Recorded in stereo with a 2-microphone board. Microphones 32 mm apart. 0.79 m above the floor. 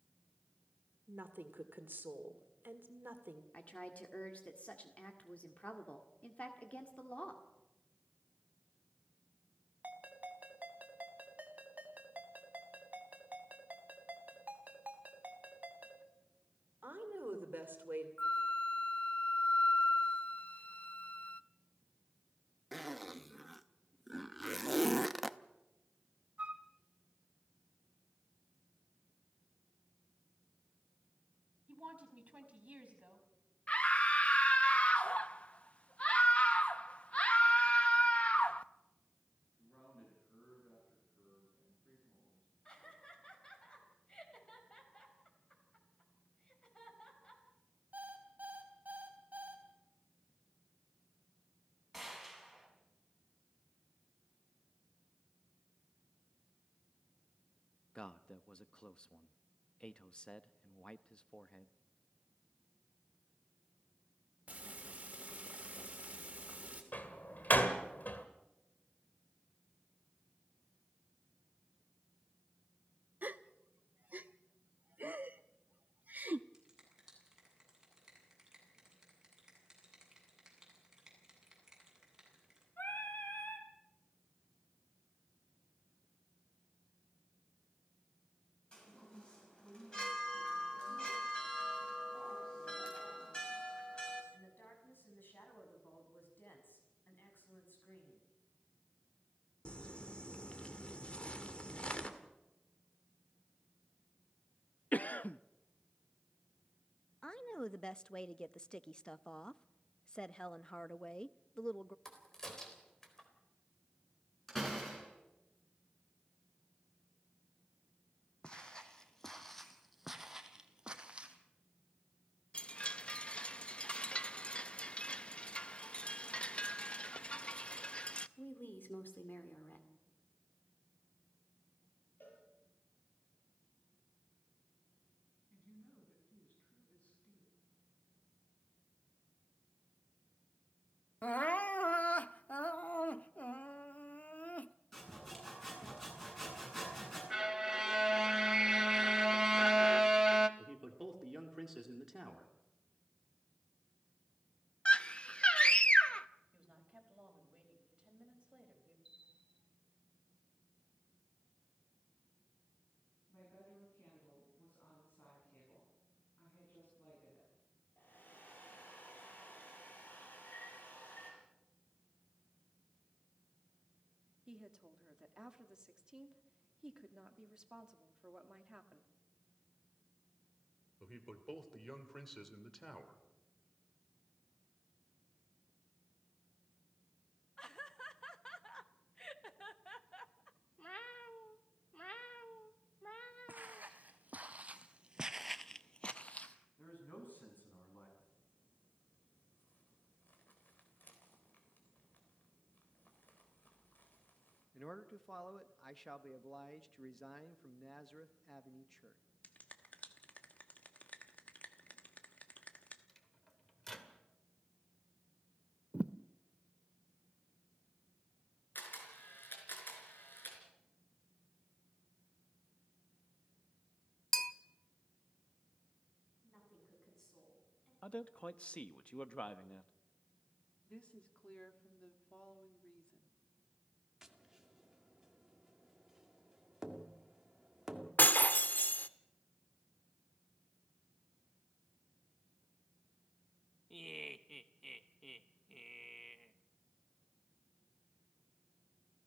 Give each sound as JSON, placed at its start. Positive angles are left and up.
{"t": 1.1, "sound": "a woman speaking", "side_deg": -80, "distance_m": 1.9}
{"t": 3.5, "sound": "a woman speaking", "side_deg": 45, "distance_m": 1.8}
{"t": 9.8, "sound": "a ringtone", "side_deg": -50, "distance_m": 2.5}
{"t": 16.8, "sound": "a woman speaking", "side_deg": -75, "distance_m": 2.5}
{"t": 18.2, "sound": "a flute", "side_deg": 40, "distance_m": 0.5}
{"t": 22.7, "sound": "a zipper", "side_deg": 0, "distance_m": 0.7}
{"t": 26.4, "sound": "a flute", "side_deg": -40, "distance_m": 1.3}
{"t": 31.7, "sound": "a woman speaking", "side_deg": -40, "distance_m": 4.5}
{"t": 33.7, "sound": "a scream", "side_deg": 40, "distance_m": 0.7}
{"t": 39.6, "sound": "a man speaking", "side_deg": 35, "distance_m": 9.0}
{"t": 42.6, "sound": "laughter", "side_deg": 25, "distance_m": 5.0}
{"t": 47.9, "sound": "an alarm clock", "side_deg": -50, "distance_m": 4.0}
{"t": 51.9, "sound": "a gunshot", "side_deg": 0, "distance_m": 5.5}
{"t": 58.0, "sound": "a man speaking", "side_deg": 30, "distance_m": 0.7}
{"t": 64.5, "sound": "frying", "side_deg": -40, "distance_m": 3.5}
{"t": 66.9, "sound": "a door slam", "side_deg": 55, "distance_m": 1.7}
{"t": 73.2, "sound": "a gasp", "side_deg": -60, "distance_m": 0.6}
{"t": 76.5, "sound": "a finger snap", "side_deg": -10, "distance_m": 8.0}
{"t": 82.8, "sound": "singing", "side_deg": 70, "distance_m": 2.5}
{"t": 88.7, "sound": "a chime", "side_deg": 25, "distance_m": 6.5}
{"t": 94.3, "sound": "a woman speaking", "side_deg": 75, "distance_m": 6.5}
{"t": 99.7, "sound": "crumpling", "side_deg": 35, "distance_m": 1.8}
{"t": 104.9, "sound": "a cough", "side_deg": 50, "distance_m": 0.5}
{"t": 107.2, "sound": "a woman speaking", "side_deg": 25, "distance_m": 0.5}
{"t": 112.0, "sound": "a crack", "side_deg": 15, "distance_m": 4.0}
{"t": 114.5, "sound": "a door slam", "side_deg": 5, "distance_m": 8.5}
{"t": 118.4, "sound": "footsteps", "side_deg": 30, "distance_m": 2.5}
{"t": 122.5, "sound": "a chime", "side_deg": 35, "distance_m": 0.5}
{"t": 128.4, "sound": "a woman speaking", "side_deg": 75, "distance_m": 2.5}
{"t": 132.2, "sound": "a cowbell", "side_deg": 80, "distance_m": 7.5}
{"t": 135.5, "sound": "a woman speaking", "side_deg": 50, "distance_m": 6.5}
{"t": 141.2, "sound": "crying", "side_deg": 50, "distance_m": 0.5}
{"t": 144.9, "sound": "sawing", "side_deg": 10, "distance_m": 8.0}
{"t": 147.3, "sound": "a violin", "side_deg": -15, "distance_m": 0.9}
{"t": 150.6, "sound": "a man speaking", "side_deg": -10, "distance_m": 1.9}
{"t": 154.8, "sound": "a scream", "side_deg": 35, "distance_m": 0.7}
{"t": 156.5, "sound": "a woman speaking", "side_deg": -25, "distance_m": 5.0}
{"t": 159.1, "sound": "a bell", "side_deg": -5, "distance_m": 4.5}
{"t": 163.3, "sound": "a woman speaking", "side_deg": 85, "distance_m": 8.0}
{"t": 168.0, "sound": "a hair dryer", "side_deg": 75, "distance_m": 6.5}
{"t": 170.3, "sound": "a clink", "side_deg": 65, "distance_m": 6.0}
{"t": 174.5, "sound": "a woman speaking", "side_deg": -25, "distance_m": 1.8}
{"t": 181.0, "sound": "a man speaking", "side_deg": 5, "distance_m": 3.0}
{"t": 187.6, "sound": "laughter", "side_deg": 20, "distance_m": 1.0}
{"t": 190.8, "sound": "a cat meowing", "side_deg": 40, "distance_m": 0.9}
{"t": 193.5, "sound": "footsteps", "side_deg": -55, "distance_m": 2.5}
{"t": 196.8, "sound": "a man speaking", "side_deg": 65, "distance_m": 8.0}
{"t": 198.2, "sound": "crumpling", "side_deg": 65, "distance_m": 4.0}
{"t": 204.7, "sound": "a man speaking", "side_deg": 10, "distance_m": 1.0}
{"t": 209.4, "sound": "a finger snap", "side_deg": 50, "distance_m": 1.4}
{"t": 213.1, "sound": "a microwave", "side_deg": 15, "distance_m": 2.0}
{"t": 215.9, "sound": "a thud", "side_deg": -45, "distance_m": 0.5}
{"t": 218.8, "sound": "a camera shutter", "side_deg": 80, "distance_m": 4.5}
{"t": 224.3, "sound": "a bell", "side_deg": 15, "distance_m": 1.0}
{"t": 226.4, "sound": "a woman speaking", "side_deg": 15, "distance_m": 8.5}
{"t": 228.0, "sound": "a man speaking", "side_deg": 35, "distance_m": 0.8}
{"t": 230.9, "sound": "a woman speaking", "side_deg": 35, "distance_m": 2.0}
{"t": 234.2, "sound": "tapping", "side_deg": -10, "distance_m": 1.9}
{"t": 238.2, "sound": "breaking glass", "side_deg": 65, "distance_m": 0.7}
{"t": 243.9, "sound": "laughter", "side_deg": 10, "distance_m": 0.9}